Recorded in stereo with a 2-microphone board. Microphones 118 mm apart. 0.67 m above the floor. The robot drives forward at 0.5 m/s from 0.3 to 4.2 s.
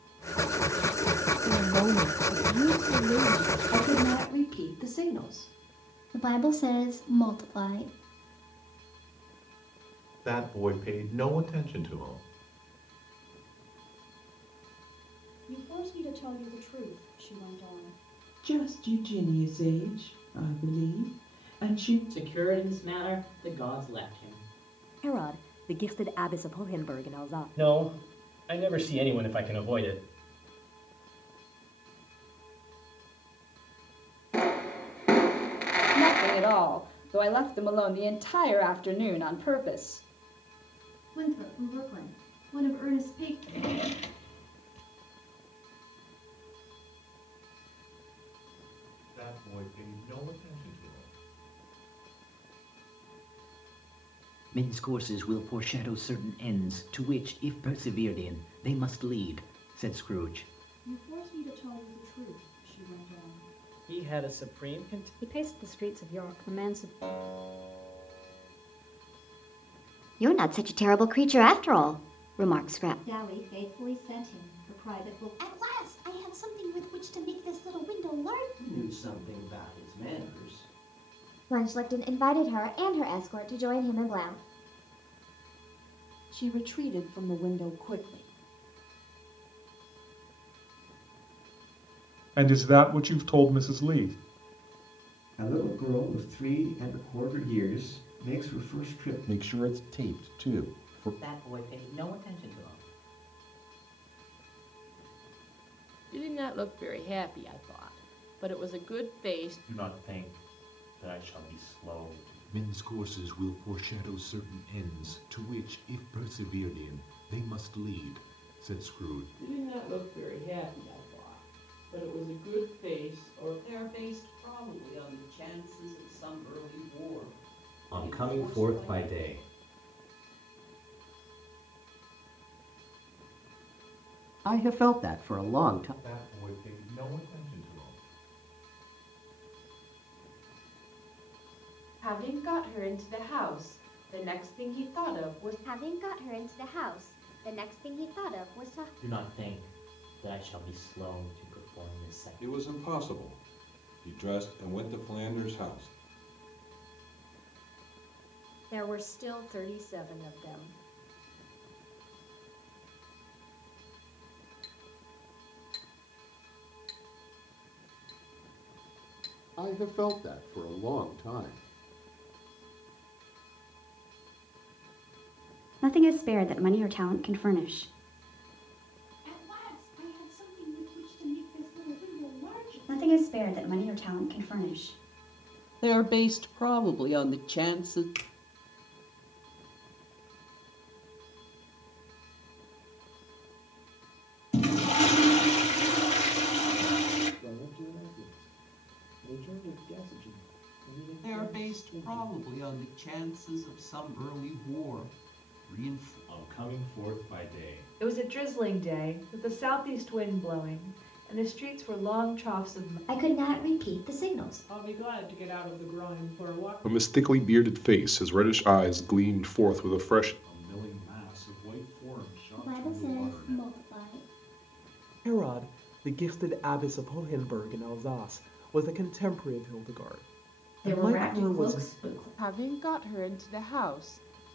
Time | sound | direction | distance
1.4 | a woman speaking | 5° right (ahead or behind) | 0.7 m
3.7 | a woman speaking | 30° left (ahead or behind) | 1.7 m
6.1 | a woman speaking | 35° left (ahead or behind) | 1.3 m
10.2 | a man speaking | centre (ahead or behind) | 2.5 m
15.5 | a woman speaking | 60° left (ahead or behind) | 3 m
18.4 | a woman speaking | 40° left (ahead or behind) | 1.8 m
22.1 | a man speaking | 45° left (ahead or behind) | 7 m
25.0 | a woman speaking | 15° left (ahead or behind) | 0.5 m
27.6 | a man speaking | 10° right (ahead or behind) | 3 m
34.3 | a pop | 10° left (ahead or behind) | 1.6 m
36.0 | a woman speaking | 50° left (ahead or behind) | 1.1 m
41.1 | a woman speaking | 35° left (ahead or behind) | 6.5 m
43.4 | a drawer | 70° left (ahead or behind) | 0.8 m
49.1 | a man speaking | 70° left (ahead or behind) | 7 m
54.5 | a man speaking | 10° left (ahead or behind) | 0.7 m
60.9 | a woman speaking | 60° left (ahead or behind) | 7.5 m
63.9 | a man speaking | 15° right (ahead or behind) | 0.9 m
65.2 | a woman speaking | 5° left (ahead or behind) | 0.6 m
67.0 | a guitar | 70° left (ahead or behind) | 4 m
70.2 | a woman speaking | 10° left (ahead or behind) | 0.5 m
73.0 | a woman speaking | 40° left (ahead or behind) | 5.5 m
75.4 | a man speaking | 30° right (ahead or behind) | 2.0 m
78.6 | a woman speaking | 40° left (ahead or behind) | 6 m
81.5 | a woman speaking | 35° left (ahead or behind) | 0.7 m
86.3 | a woman speaking | 45° left (ahead or behind) | 1.4 m
92.4 | a man speaking | 40° right (ahead or behind) | 0.8 m
95.4 | a man speaking | 80° left | 4.5 m
99.3 | a man speaking | 30° right (ahead or behind) | 0.7 m
101.2 | a man speaking | 35° left (ahead or behind) | 4 m
106.1 | a woman speaking | centre (ahead or behind) | 0.8 m
109.7 | a man speaking | 20° left (ahead or behind) | 3.5 m
112.5 | a man speaking | 40° right (ahead or behind) | 1.5 m
119.4 | a woman speaking | 75° left (ahead or behind) | 4.5 m
123.6 | a woman speaking | 75° left (ahead or behind) | 3 m
127.9 | a man speaking | 30° right (ahead or behind) | 2.5 m
134.4 | a man speaking | 20° right (ahead or behind) | 0.8 m
136.0 | a man speaking | 40° left (ahead or behind) | 3 m
142.0 | a woman speaking | 30° left (ahead or behind) | 5 m
145.7 | a woman speaking | 10° left (ahead or behind) | 1.5 m
149.0 | a man speaking | 55° left (ahead or behind) | 2.5 m
152.4 | a man speaking | 60° left (ahead or behind) | 2 m
158.7 | a woman speaking | 25° left (ahead or behind) | 1.3 m
164.6 | a clink | 45° left (ahead or behind) | 1.9 m
169.6 | a man speaking | 35° left (ahead or behind) | 0.9 m
175.8 | a woman speaking | 10° right (ahead or behind) | 0.7 m
179.2 | a man speaking | 50° left (ahead or behind) | 5 m
182.9 | a woman speaking | 30° left (ahead or behind) | 4.5 m
185.8 | a woman speaking | 40° left (ahead or behind) | 0.6 m
188.2 | a finger snap | 65° left (ahead or behind) | 1.2 m
194.5 | a toilet flushing | 70° left (ahead or behind) | 1.0 m
197.4 | a man speaking | 70° left (ahead or behind) | 6 m
201.2 | a woman speaking | 25° left (ahead or behind) | 2.5 m
206.3 | a man speaking | 60° left (ahead or behind) | 6.5 m
208.0 | a woman speaking | 10° left (ahead or behind) | 3 m
213.1 | a woman speaking | 25° left (ahead or behind) | 1.9 m
214.7 | a woman speaking | 60° left (ahead or behind) | 4 m
216.8 | a man speaking | centre (ahead or behind) | 0.7 m
220.5 | a man speaking | 55° left (ahead or behind) | 5 m
222.6 | a woman speaking | 55° left (ahead or behind) | 1.7 m
225.2 | a woman speaking | 20° right (ahead or behind) | 0.5 m
230.8 | a woman speaking | 40° left (ahead or behind) | 5 m
232.4 | a woman speaking | 30° left (ahead or behind) | 0.6 m